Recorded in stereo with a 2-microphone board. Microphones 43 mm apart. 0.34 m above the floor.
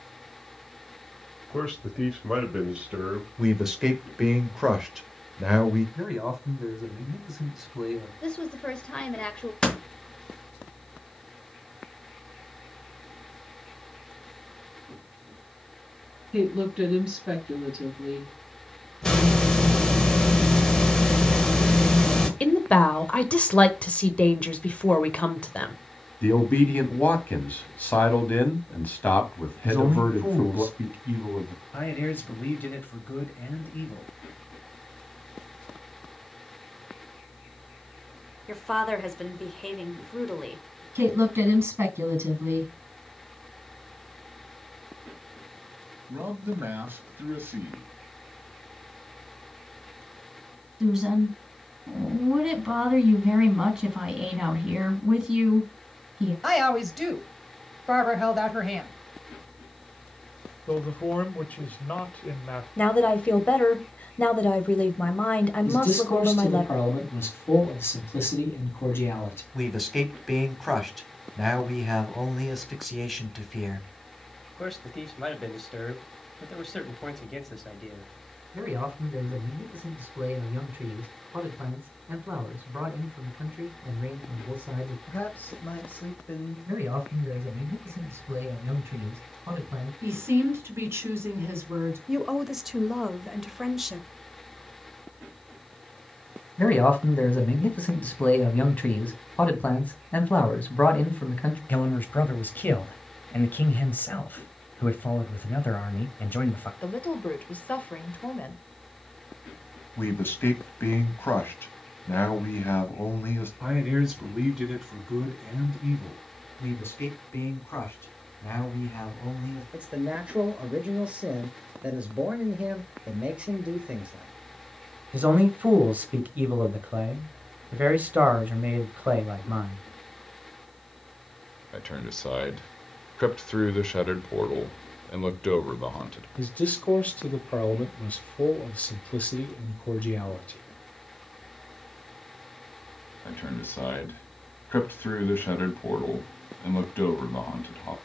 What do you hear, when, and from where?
1.5 s a man speaking: 20° left (ahead or behind), 1.6 m; by 3.3 s 35° right (ahead or behind), 1.9 m
3.4 s a man speaking: 10° right (ahead or behind), 1.0 m
6.0 s a man speaking: 5° right (ahead or behind), 2.5 m
8.2 s a woman speaking: 25° left (ahead or behind), 1.0 m
9.6 s a door slam: 20° left (ahead or behind), 2 m
16.3 s a woman speaking: 25° right (ahead or behind), 3 m
19.0 s a hiss: 15° left (ahead or behind), 1.6 m
22.4 s a woman speaking: 30° left (ahead or behind), 1.0 m
26.2 s a man speaking: 40° left (ahead or behind), 2 m
29.6 s a man speaking: 45° right (ahead or behind), 2.0 m
31.7 s a man speaking: 50° left (ahead or behind), 2 m
38.5 s a woman speaking: 5° left (ahead or behind), 1.2 m
41.0 s a woman speaking: 70° right (ahead or behind), 3.5 m
46.1 s a man speaking: 55° right (ahead or behind), 2.5 m
50.8 s a woman speaking: 10° right (ahead or behind), 3 m
56.4 s a woman speaking: centre (ahead or behind), 1.8 m
60.7 s a man speaking: 35° left (ahead or behind), 1.4 m
62.8 s a woman speaking: 35° left (ahead or behind), 1.3 m
65.7 s a man speaking: 65° left (ahead or behind), 2.5 m
69.5 s a man speaking: centre (ahead or behind), 2.5 m
74.6 s a man speaking: 5° left (ahead or behind), 2 m
78.5 s a man speaking: 40° right (ahead or behind), 3 m
85.1 s a man speaking: 45° left (ahead or behind), 1.7 m
86.7 s a man speaking: 75° right (ahead or behind), 3.5 m
90.0 s a woman speaking: 70° right (ahead or behind), 3.5 m
92.1 s a woman speaking: 5° right (ahead or behind), 1.0 m
96.6 s a man speaking: 35° left (ahead or behind), 2 m
101.7 s a man speaking: 45° left (ahead or behind), 1.5 m
106.8 s a woman speaking: 40° left (ahead or behind), 1.1 m
110.0 s a man speaking: 60° left (ahead or behind), 1.9 m
113.6 s a man speaking: 10° right (ahead or behind), 3 m
116.6 s a man speaking: 70° left (ahead or behind), 3 m
119.7 s a man speaking: 25° right (ahead or behind), 0.9 m
125.1 s a man speaking: 40° right (ahead or behind), 1.2 m
131.7 s a man speaking: 15° left (ahead or behind), 0.8 m
136.4 s a man speaking: 35° left (ahead or behind), 1.4 m
143.2 s a man speaking: 55° left (ahead or behind), 1.7 m